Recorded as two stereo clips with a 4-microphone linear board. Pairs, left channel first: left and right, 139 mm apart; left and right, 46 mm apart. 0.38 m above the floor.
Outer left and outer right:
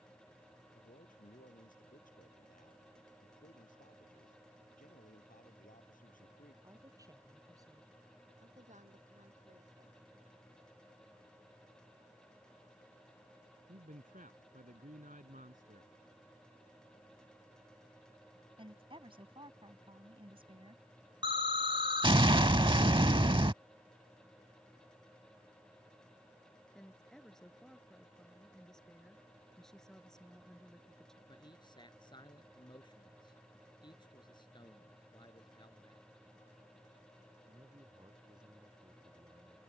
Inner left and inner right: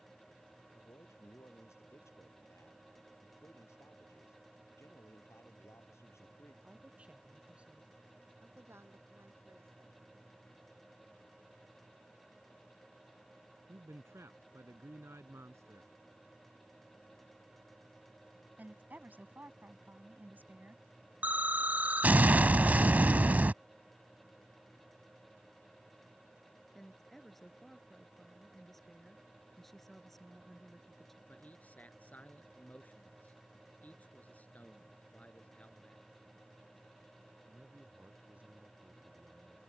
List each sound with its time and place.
0.8 s a man speaking: 75° left (ahead or behind)
6.6 s a woman speaking: 25° right (ahead or behind)
8.4 s a woman speaking: 60° right (ahead or behind)
13.7 s a man speaking: 75° right (ahead or behind)
18.6 s a woman speaking: 40° right (ahead or behind)
21.2 s an explosion: 35° right (ahead or behind)
26.8 s a woman speaking: 5° left (ahead or behind)
31.3 s a man speaking: 35° left (ahead or behind)
37.5 s a man speaking: 30° right (ahead or behind)